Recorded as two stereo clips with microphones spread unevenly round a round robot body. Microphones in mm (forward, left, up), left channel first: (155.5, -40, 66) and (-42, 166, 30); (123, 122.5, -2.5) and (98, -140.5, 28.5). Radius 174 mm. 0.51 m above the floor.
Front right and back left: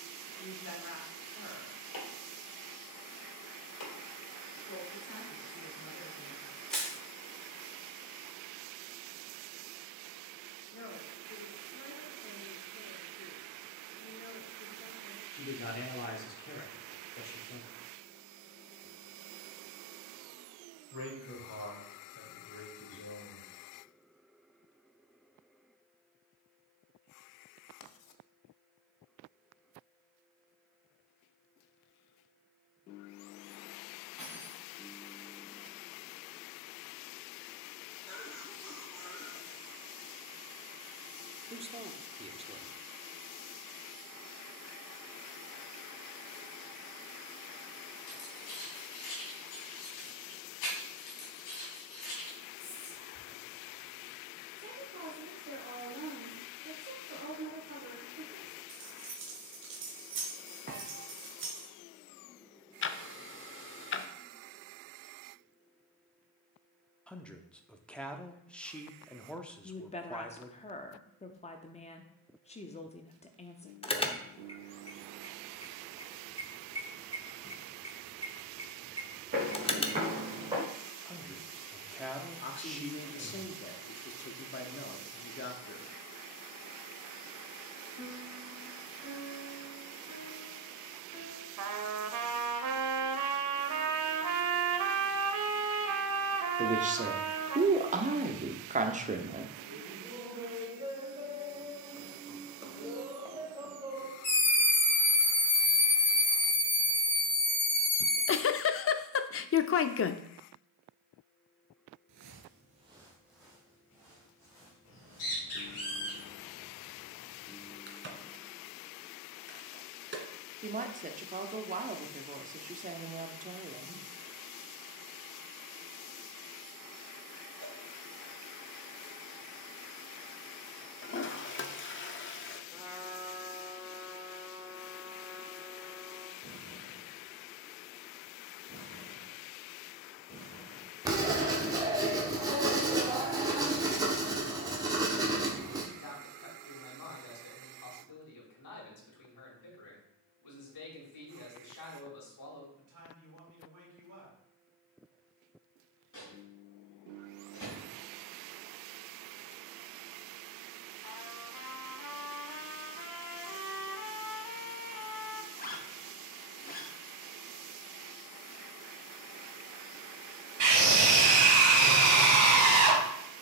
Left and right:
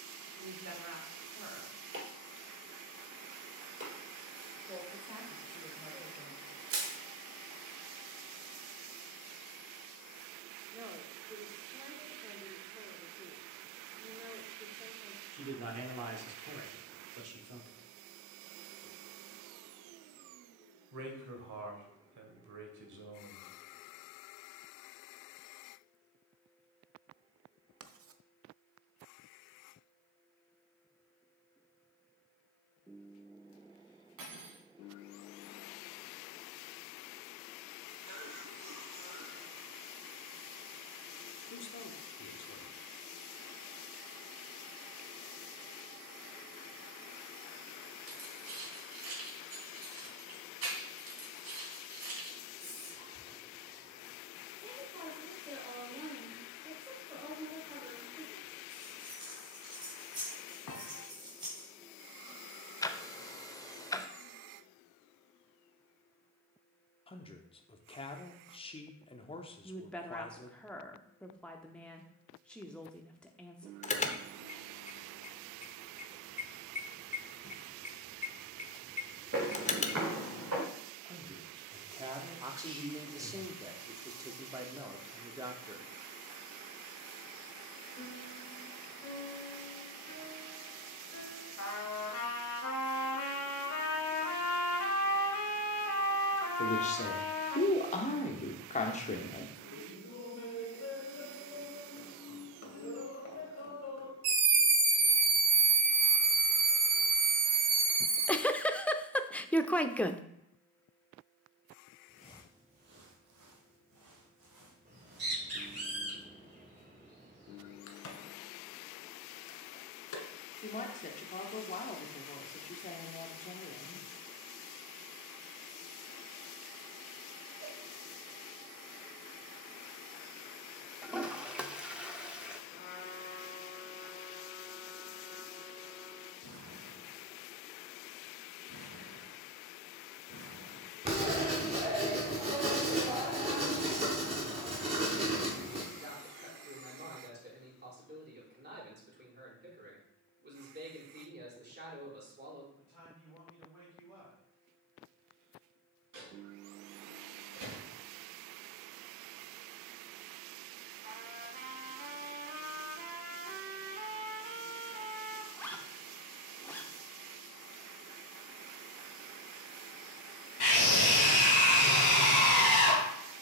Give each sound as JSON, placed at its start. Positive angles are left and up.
{"t": 0.4, "sound": "a woman speaking", "azimuth_deg": -80, "distance_m": 2.0}
{"t": 1.9, "sound": "chopping", "azimuth_deg": -50, "distance_m": 4.0}
{"t": 4.7, "sound": "a woman speaking", "azimuth_deg": -25, "distance_m": 2.5}
{"t": 6.7, "sound": "crushing", "azimuth_deg": -140, "distance_m": 1.1}
{"t": 10.7, "sound": "a woman speaking", "azimuth_deg": -15, "distance_m": 1.5}
{"t": 15.3, "sound": "a man speaking", "azimuth_deg": -105, "distance_m": 1.5}
{"t": 20.9, "sound": "a man speaking", "azimuth_deg": -95, "distance_m": 2.0}
{"t": 27.8, "sound": "writing", "azimuth_deg": -55, "distance_m": 0.7}
{"t": 34.2, "sound": "cutlery clinking", "azimuth_deg": -135, "distance_m": 2.5}
{"t": 38.0, "sound": "a cough", "azimuth_deg": -130, "distance_m": 3.0}
{"t": 41.5, "sound": "a man speaking", "azimuth_deg": 75, "distance_m": 1.0}
{"t": 48.1, "sound": "keys jangling", "azimuth_deg": -75, "distance_m": 3.5}
{"t": 52.6, "sound": "whispering", "azimuth_deg": -40, "distance_m": 4.5}
{"t": 54.5, "sound": "a woman speaking", "azimuth_deg": -175, "distance_m": 1.5}
{"t": 58.7, "sound": "keys jangling", "azimuth_deg": -175, "distance_m": 1.6}
{"t": 60.7, "sound": "a thud", "azimuth_deg": 75, "distance_m": 1.9}
{"t": 62.8, "sound": "ticking", "azimuth_deg": 5, "distance_m": 0.6}
{"t": 67.1, "sound": "a man speaking", "azimuth_deg": 50, "distance_m": 0.8}
{"t": 69.6, "sound": "a woman speaking", "azimuth_deg": 15, "distance_m": 0.7}
{"t": 73.8, "sound": "an alarm", "azimuth_deg": 30, "distance_m": 1.0}
{"t": 79.3, "sound": "footsteps", "azimuth_deg": -160, "distance_m": 3.0}
{"t": 81.0, "sound": "a man speaking", "azimuth_deg": -155, "distance_m": 0.9}
{"t": 82.4, "sound": "a man speaking", "azimuth_deg": -15, "distance_m": 1.2}
{"t": 88.0, "sound": "a piano", "azimuth_deg": -40, "distance_m": 4.5}
{"t": 91.6, "sound": "a trumpet", "azimuth_deg": 130, "distance_m": 1.1}
{"t": 96.6, "sound": "a man speaking", "azimuth_deg": 105, "distance_m": 1.0}
{"t": 99.5, "sound": "laughter", "azimuth_deg": 60, "distance_m": 3.0}
{"t": 104.2, "sound": "a scream", "azimuth_deg": -105, "distance_m": 3.0}
{"t": 108.0, "sound": "a giggle", "azimuth_deg": 0, "distance_m": 0.6}
{"t": 112.1, "sound": "footsteps", "azimuth_deg": 130, "distance_m": 0.6}
{"t": 114.8, "sound": "a bird", "azimuth_deg": -45, "distance_m": 4.5}
{"t": 117.9, "sound": "a crack", "azimuth_deg": 80, "distance_m": 1.7}
{"t": 120.6, "sound": "a woman speaking", "azimuth_deg": 105, "distance_m": 0.9}
{"t": 127.6, "sound": "a cowbell", "azimuth_deg": -125, "distance_m": 4.5}
{"t": 131.0, "sound": "a toilet flushing", "azimuth_deg": -5, "distance_m": 0.9}
{"t": 132.7, "sound": "a trumpet", "azimuth_deg": 55, "distance_m": 1.8}
{"t": 136.4, "sound": "an explosion", "azimuth_deg": -120, "distance_m": 1.9}
{"t": 141.1, "sound": "writing", "azimuth_deg": -165, "distance_m": 1.1}
{"t": 145.9, "sound": "a man speaking", "azimuth_deg": -45, "distance_m": 4.5}
{"t": 152.7, "sound": "a man speaking", "azimuth_deg": 165, "distance_m": 3.0}
{"t": 156.1, "sound": "a microwave", "azimuth_deg": -125, "distance_m": 4.5}
{"t": 161.0, "sound": "a trumpet", "azimuth_deg": -45, "distance_m": 1.9}
{"t": 165.5, "sound": "a zipper", "azimuth_deg": 10, "distance_m": 1.2}
{"t": 170.6, "sound": "a scream", "azimuth_deg": 135, "distance_m": 3.0}